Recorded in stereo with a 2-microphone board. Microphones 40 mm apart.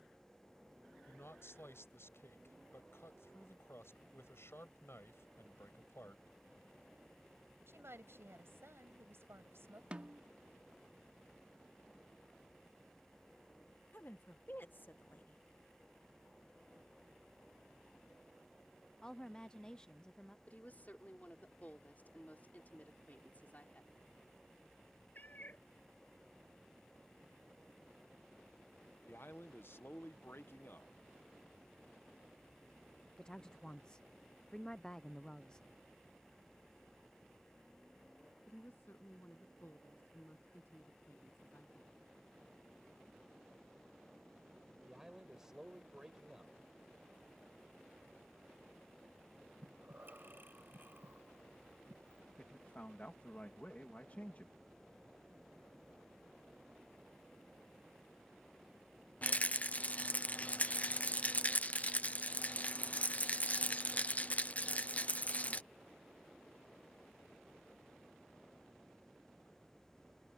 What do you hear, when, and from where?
1.1 s a man speaking: 85° left
7.7 s a woman speaking: 80° right
9.9 s a snare drum: 30° right (ahead or behind)
13.9 s a woman speaking: 50° left (ahead or behind)
19.0 s a woman speaking: 20° left (ahead or behind)
20.5 s a woman speaking: 40° left (ahead or behind)
25.1 s a cat meowing: 45° left (ahead or behind)
29.0 s a man speaking: 65° left (ahead or behind)
33.2 s a woman speaking: 20° left (ahead or behind)
38.5 s a woman speaking: 65° left (ahead or behind)
44.8 s a man speaking: 15° right (ahead or behind)
49.6 s breathing: 60° right (ahead or behind)
52.4 s a man speaking: 40° left (ahead or behind)
59.2 s a rattle: 35° left (ahead or behind)